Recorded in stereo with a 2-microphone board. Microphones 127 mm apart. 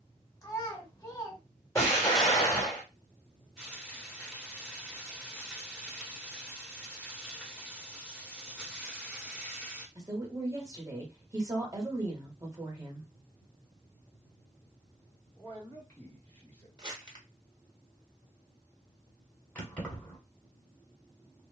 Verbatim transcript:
As though it were yesterday, he saw Evelina before him. Why, looky, she said.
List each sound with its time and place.
0.4 s a child speaking: 25° left (ahead or behind), 1.3 m
1.8 s an explosion: 20° left (ahead or behind), 1.2 m
3.6 s frying: 5° right (ahead or behind), 1.6 m
9.9 s a woman speaking: 25° right (ahead or behind), 1.1 m
15.4 s a man speaking: 15° left (ahead or behind), 1.7 m
16.8 s crumpling: 35° right (ahead or behind), 0.9 m
19.6 s keys jangling: 10° left (ahead or behind), 1.2 m